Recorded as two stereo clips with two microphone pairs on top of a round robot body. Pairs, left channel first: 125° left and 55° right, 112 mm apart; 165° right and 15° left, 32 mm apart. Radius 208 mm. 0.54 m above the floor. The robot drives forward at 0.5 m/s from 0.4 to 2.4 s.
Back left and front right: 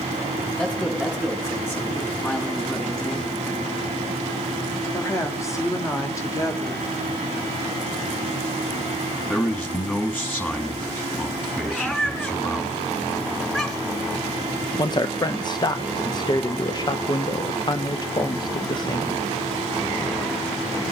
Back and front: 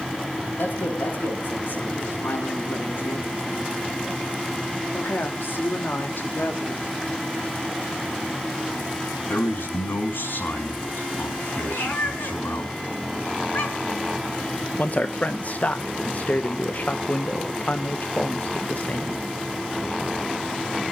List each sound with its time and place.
0.6 s a man speaking: 150° right, 5 m; by 3.3 s 155° right, 5.5 m
4.9 s a woman speaking: 170° right, 2.5 m
9.3 s a man speaking: 160° right, 5.5 m
11.6 s a cat meowing: 150° right, 4 m
14.8 s a man speaking: 170° left, 1.1 m